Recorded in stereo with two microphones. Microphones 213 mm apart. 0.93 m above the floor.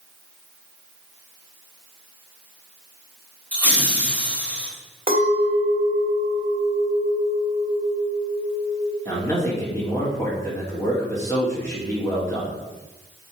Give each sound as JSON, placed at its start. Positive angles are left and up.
{"t": 3.5, "sound": "laughter", "side_deg": -10, "distance_m": 3.0}
{"t": 5.1, "sound": "a clink", "side_deg": -25, "distance_m": 3.0}
{"t": 9.1, "sound": "a man speaking", "side_deg": 10, "distance_m": 2.5}